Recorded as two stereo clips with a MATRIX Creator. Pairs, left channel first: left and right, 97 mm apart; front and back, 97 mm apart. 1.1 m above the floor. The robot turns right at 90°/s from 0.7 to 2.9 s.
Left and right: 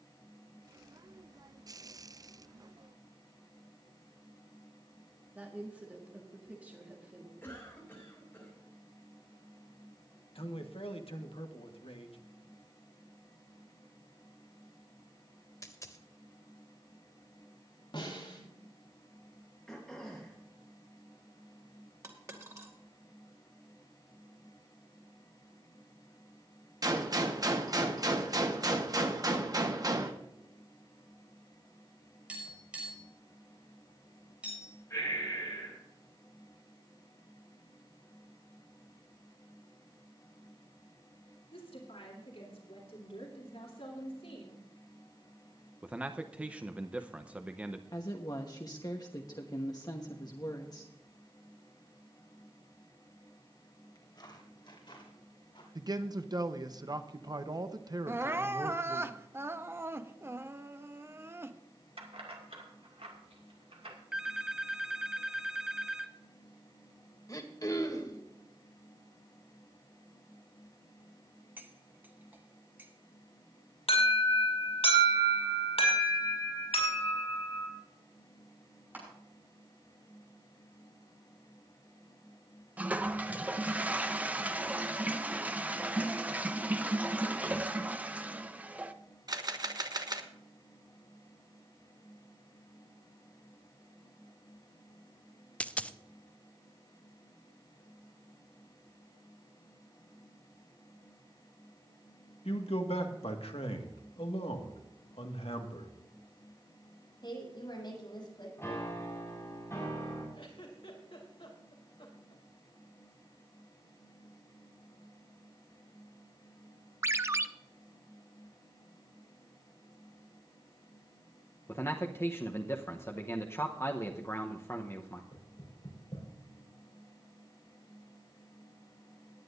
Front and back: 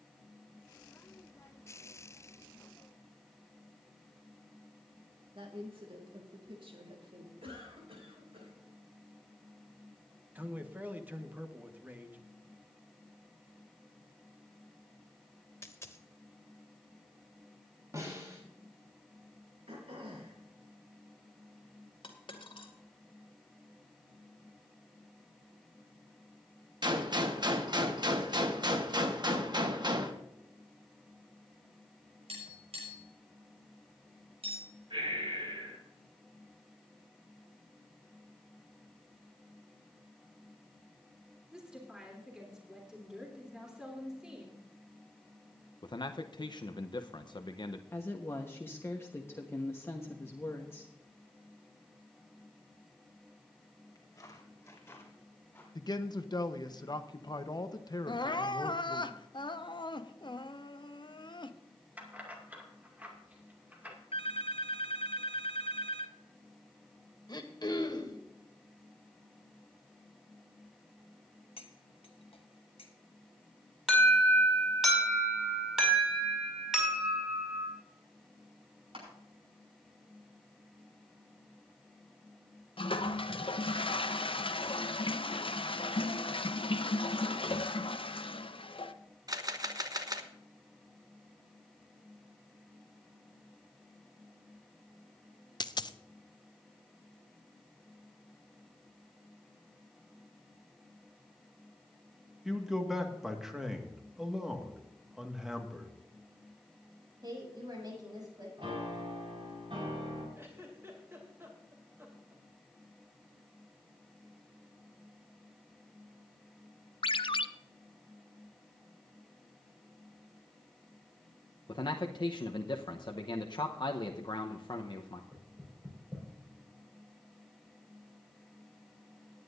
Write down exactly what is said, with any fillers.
That incident of the picture had faded. Tungway fairly turned purple with rage. Defiance against wet and dirt is now seldom seen. With an affectation of indifference, I began to... As it was, she scarcely took in the sense of his words. The Gens of Delius had occupied all the territory northward. He would go back by train, alone, unhampered. Hey, you are making this quick. With an affectation of indifference, I began to chop idly at the ground in front of me with my...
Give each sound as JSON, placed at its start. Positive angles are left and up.
{"t": 5.3, "sound": "a woman speaking", "azimuth_deg": -165, "distance_m": 1.6}
{"t": 7.4, "sound": "a cough", "azimuth_deg": 160, "distance_m": 7.0}
{"t": 10.3, "sound": "a man speaking", "azimuth_deg": 105, "distance_m": 1.3}
{"t": 15.6, "sound": "a dropped coin", "azimuth_deg": 50, "distance_m": 1.1}
{"t": 17.9, "sound": "a snare drum", "azimuth_deg": 125, "distance_m": 4.0}
{"t": 19.7, "sound": "throat clearing", "azimuth_deg": 175, "distance_m": 4.0}
{"t": 22.0, "sound": "a dropped coin", "azimuth_deg": -30, "distance_m": 2.5}
{"t": 26.8, "sound": "a gunshot", "azimuth_deg": -140, "distance_m": 1.3}
{"t": 32.3, "sound": "tapping", "azimuth_deg": -165, "distance_m": 6.0}
{"t": 34.9, "sound": "breathing", "azimuth_deg": 150, "distance_m": 8.0}
{"t": 41.5, "sound": "a woman speaking", "azimuth_deg": 95, "distance_m": 3.0}
{"t": 45.8, "sound": "a man speaking", "azimuth_deg": -15, "distance_m": 0.7}
{"t": 47.9, "sound": "a woman speaking", "azimuth_deg": 55, "distance_m": 1.0}
{"t": 54.0, "sound": "footsteps", "azimuth_deg": 45, "distance_m": 2.5}
{"t": 55.8, "sound": "a man speaking", "azimuth_deg": -45, "distance_m": 0.9}
{"t": 58.1, "sound": "crying", "azimuth_deg": -25, "distance_m": 0.7}
{"t": 62.0, "sound": "keys jangling", "azimuth_deg": -105, "distance_m": 2.0}
{"t": 64.1, "sound": "a phone ringing", "azimuth_deg": -10, "distance_m": 0.9}
{"t": 67.3, "sound": "throat clearing", "azimuth_deg": 40, "distance_m": 1.6}
{"t": 71.6, "sound": "cutlery clinking", "azimuth_deg": -20, "distance_m": 1.5}
{"t": 73.9, "sound": "an alarm", "azimuth_deg": 95, "distance_m": 6.0}
{"t": 78.9, "sound": "crushing", "azimuth_deg": -160, "distance_m": 6.0}
{"t": 82.8, "sound": "a toilet flushing", "azimuth_deg": -15, "distance_m": 0.8}
{"t": 89.3, "sound": "a camera shutter", "azimuth_deg": -135, "distance_m": 1.0}
{"t": 95.6, "sound": "a dropped coin", "azimuth_deg": 15, "distance_m": 0.5}
{"t": 102.5, "sound": "a man speaking", "azimuth_deg": 95, "distance_m": 1.7}
{"t": 107.2, "sound": "a woman speaking", "azimuth_deg": 135, "distance_m": 7.0}
{"t": 108.6, "sound": "a piano", "azimuth_deg": 155, "distance_m": 5.5}
{"t": 110.3, "sound": "a giggle", "azimuth_deg": 115, "distance_m": 2.5}
{"t": 117.0, "sound": "a ringtone", "azimuth_deg": -25, "distance_m": 0.5}
{"t": 121.7, "sound": "a man speaking", "azimuth_deg": 30, "distance_m": 0.9}
{"t": 125.3, "sound": "knocking", "azimuth_deg": 115, "distance_m": 5.0}